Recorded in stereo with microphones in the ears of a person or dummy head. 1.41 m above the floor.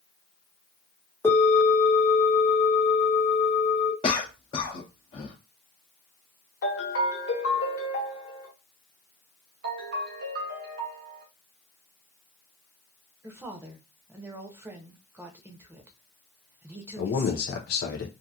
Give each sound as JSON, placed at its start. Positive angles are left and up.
{"t": 1.2, "sound": "a bell", "side_deg": 15, "distance_m": 1.3}
{"t": 4.0, "sound": "a cough", "side_deg": 30, "distance_m": 0.6}
{"t": 6.6, "sound": "a ringtone", "side_deg": 60, "distance_m": 1.6}
{"t": 9.6, "sound": "a ringtone", "side_deg": -55, "distance_m": 0.9}
{"t": 13.2, "sound": "a woman speaking", "side_deg": -15, "distance_m": 0.7}
{"t": 17.0, "sound": "a man speaking", "side_deg": 60, "distance_m": 0.6}